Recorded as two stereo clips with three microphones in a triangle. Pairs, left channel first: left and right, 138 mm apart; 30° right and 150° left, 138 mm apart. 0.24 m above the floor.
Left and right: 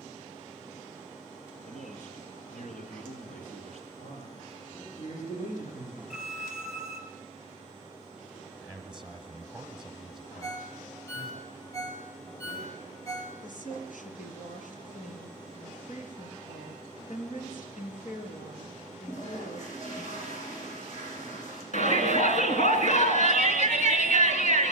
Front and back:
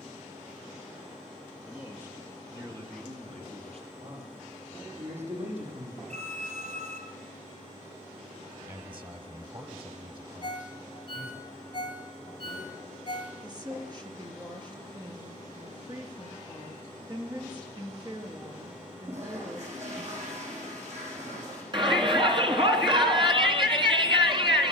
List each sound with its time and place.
1.6 s a man speaking: 70° left, 3.5 m; by 3.9 s 110° left, 3.5 m
4.0 s a man speaking: 115° left, 9.5 m
6.1 s a violin: straight behind, 2.5 m
8.6 s a man speaking: 175° right, 1.3 m
10.4 s a ringtone: 25° left, 3.5 m
13.4 s a woman speaking: 90° left, 4 m
19.0 s a toilet flushing: 115° left, 8.5 m
21.7 s a shout: 100° left, 3 m